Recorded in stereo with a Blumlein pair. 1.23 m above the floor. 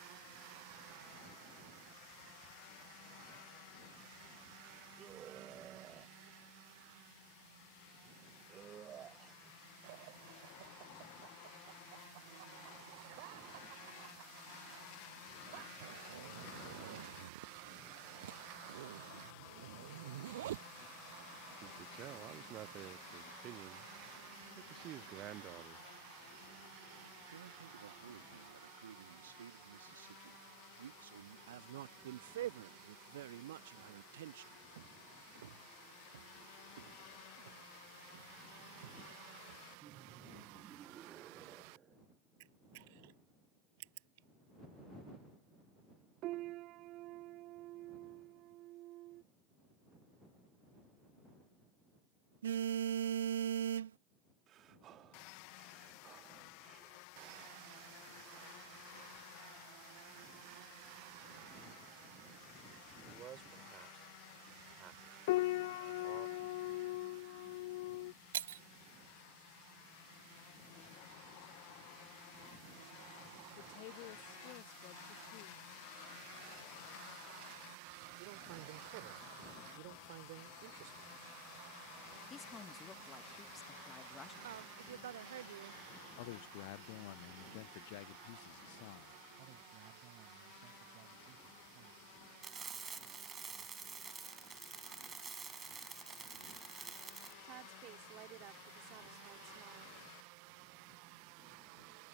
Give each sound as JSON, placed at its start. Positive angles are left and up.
{"t": 5.0, "sound": "a scream", "azimuth_deg": -25}
{"t": 9.8, "sound": "laughter", "azimuth_deg": -45}
{"t": 15.8, "sound": "a zipper", "azimuth_deg": -60}
{"t": 21.6, "sound": "a man speaking", "azimuth_deg": -35}
{"t": 27.3, "sound": "a man speaking", "azimuth_deg": -65}
{"t": 31.5, "sound": "a man speaking", "azimuth_deg": -60}
{"t": 34.8, "sound": "footsteps", "azimuth_deg": -60}
{"t": 39.8, "sound": "laughter", "azimuth_deg": -25}
{"t": 42.4, "sound": "a camera shutter", "azimuth_deg": -50}
{"t": 46.2, "sound": "a piano", "azimuth_deg": -35}
{"t": 52.4, "sound": "a phone buzzing", "azimuth_deg": -65}
{"t": 54.5, "sound": "breathing", "azimuth_deg": -30}
{"t": 63.1, "sound": "a man speaking", "azimuth_deg": -30}
{"t": 65.3, "sound": "a piano", "azimuth_deg": 50}
{"t": 68.3, "sound": "breaking glass", "azimuth_deg": -60}
{"t": 73.6, "sound": "a woman speaking", "azimuth_deg": 45}
{"t": 78.2, "sound": "a man speaking", "azimuth_deg": -50}
{"t": 82.3, "sound": "a woman speaking", "azimuth_deg": 20}
{"t": 84.4, "sound": "a woman speaking", "azimuth_deg": -60}
{"t": 86.2, "sound": "a man speaking", "azimuth_deg": 50}
{"t": 89.4, "sound": "a man speaking", "azimuth_deg": -40}
{"t": 92.4, "sound": "frying", "azimuth_deg": -20}
{"t": 97.4, "sound": "a woman speaking", "azimuth_deg": -40}